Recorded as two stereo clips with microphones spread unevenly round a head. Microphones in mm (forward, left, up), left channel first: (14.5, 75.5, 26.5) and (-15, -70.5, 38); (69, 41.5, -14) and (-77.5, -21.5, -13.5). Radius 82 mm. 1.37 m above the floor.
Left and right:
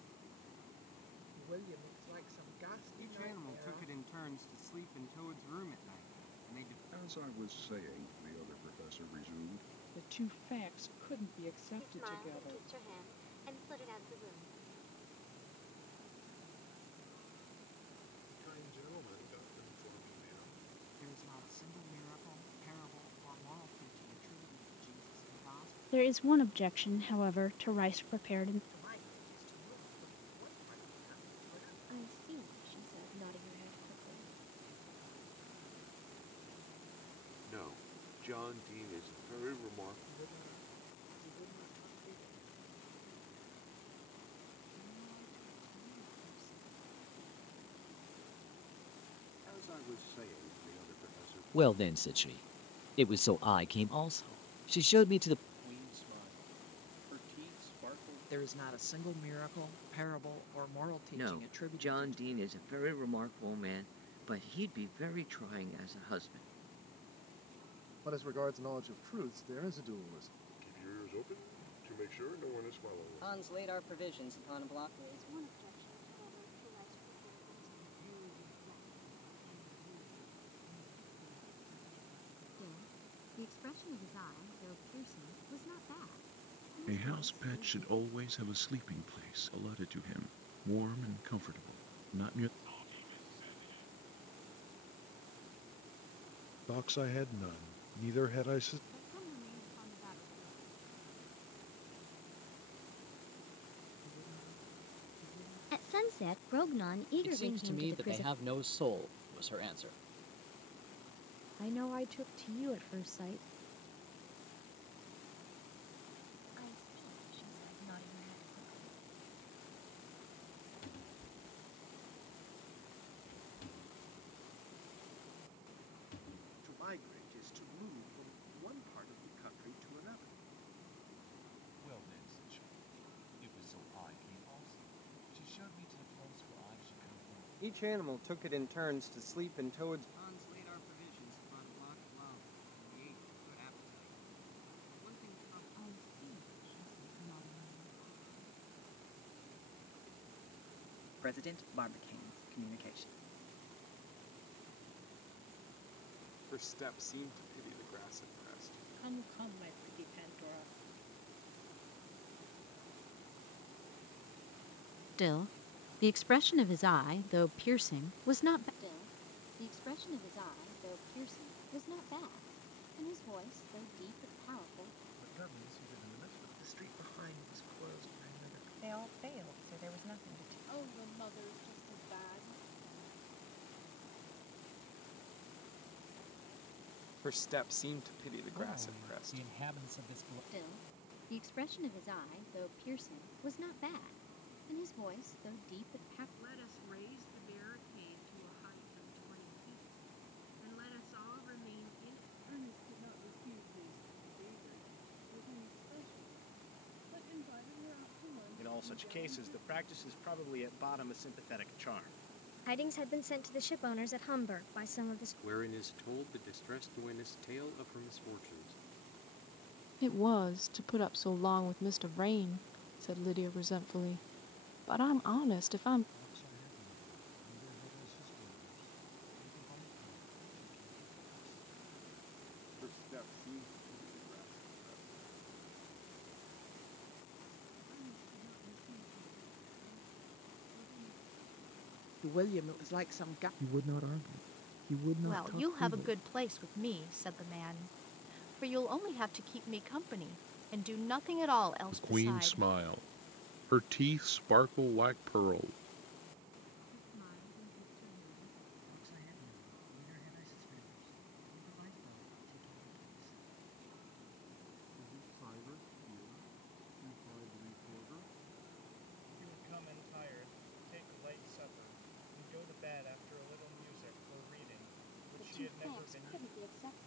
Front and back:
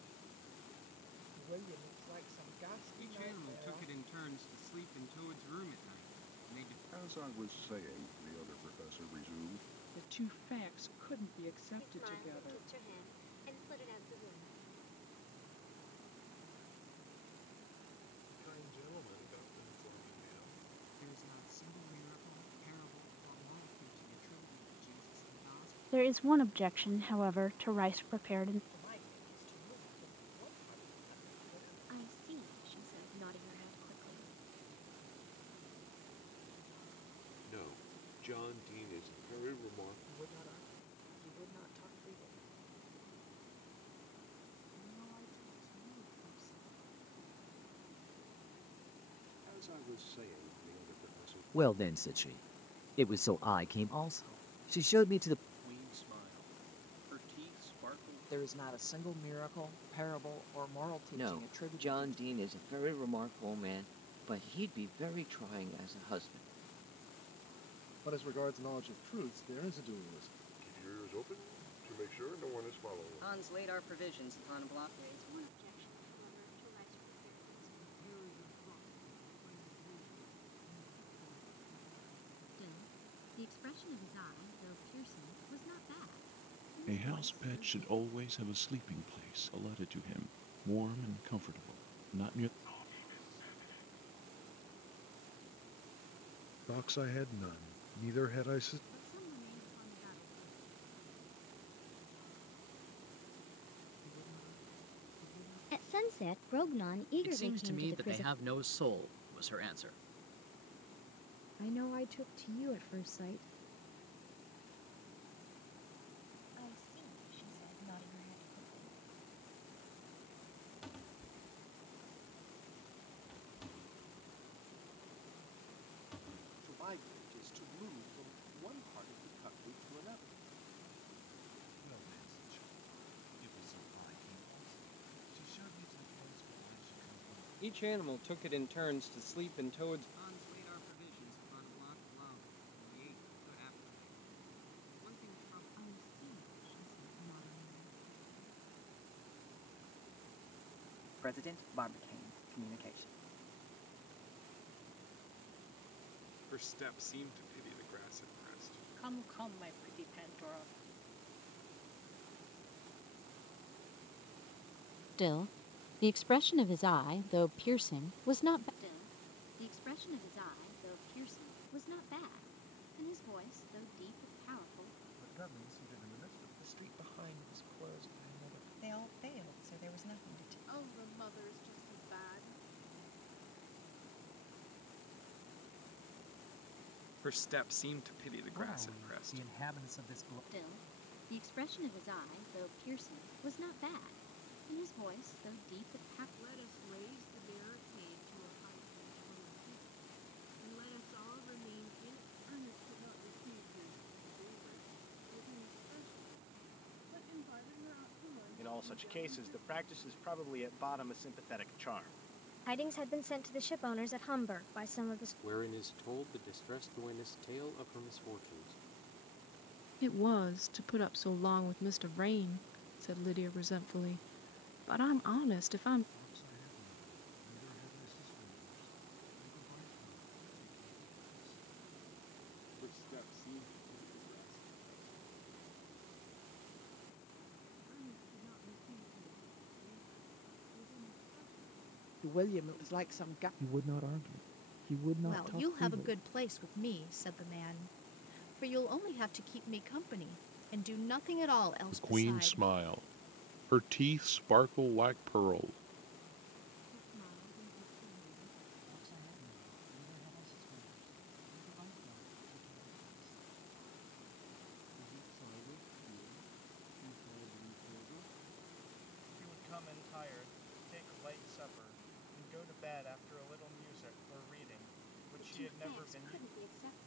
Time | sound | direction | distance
1.4 | a woman speaking | 115° right | ?
3.0 | a man speaking | 5° left | ?
6.9 | a man speaking | 80° right | ?
9.9 | a woman speaking | 35° left | ?
11.8 | a woman speaking | 20° right | ?
18.3 | a man speaking | 55° left | ?
21.0 | a woman speaking | 5° right | ?
25.9 | a woman speaking | 125° left | ?
28.7 | a man speaking | 70° left | ?
31.9 | a woman speaking | 145° right | ?
37.5 | a man speaking | 20° right | ?
40.1 | a man speaking | 110° left | ?
44.8 | a woman speaking | 95° left | ?
49.5 | a man speaking | 155° left | ?
51.5 | a man speaking | 90° left | ?
55.5 | a man speaking | 135° right | ?
58.3 | a woman speaking | 90° left | ?
61.1 | a man speaking | 95° right | ?
68.0 | a man speaking | 35° right | ?
70.6 | a man speaking | 100° left | ?
73.2 | a man speaking | 20° left | ?
75.0 | a woman speaking | 165° right | ?
77.8 | a man speaking | 50° right | ?
82.6 | a woman speaking | 5° left | ?
86.9 | a man speaking | 105° right | ?
92.6 | whispering | 45° right | ?
96.7 | a man speaking | 45° left | ?
98.9 | a woman speaking | straight ahead | ?
104.0 | a man speaking | 45° left | ?
105.7 | a woman speaking | 70° left | ?
107.2 | a man speaking | 160° right | ?
111.6 | a woman speaking | 15° right | ?
116.6 | a woman speaking | 70° left | ?
120.8 | a cupboard door | 115° left | ?
126.6 | a man speaking | 100° right | ?
131.8 | a man speaking | 5° right | ?
137.6 | a man speaking | 30° right | ?
140.2 | a man speaking | 45° left | ?
145.8 | a woman speaking | 15° left | ?
151.2 | a man speaking | 100° left | ?
156.5 | a man speaking | 10° left | ?
159.0 | a woman speaking | 65° right | ?
165.2 | a woman speaking | 85° left | ?
168.8 | a woman speaking | 15° left | ?
175.2 | a man speaking | 95° left | ?
176.6 | a woman speaking | 100° right | ?
178.8 | a woman speaking | 25° right | ?
180.7 | a woman speaking | 30° left | ?
187.2 | a man speaking | 15° left | ?
188.6 | a man speaking | 50° right | ?
190.5 | a woman speaking | 40° left | ?
196.4 | a woman speaking | 85° left | ?
202.5 | a woman speaking | 135° right | ?
208.6 | a man speaking | 105° left | ?
212.7 | a woman speaking | 105° left | ?
215.4 | a man speaking | 85° left | ?
220.0 | a woman speaking | 25° left | ?
226.1 | a man speaking | 30° left | ?
232.8 | a man speaking | 25° right | ?
237.9 | a woman speaking | 75° right | ?
242.2 | a woman speaking | 65° left | ?
243.6 | a man speaking | 105° right | ?
245.2 | a woman speaking | 20° right | ?
251.9 | a man speaking | 115° right | ?
256.9 | a woman speaking | 85° left | ?
258.9 | a man speaking | 90° right | ?
265.0 | a man speaking | 20° right | ?
269.4 | a man speaking | 65° right | ?
275.4 | a woman speaking | 15° left | ?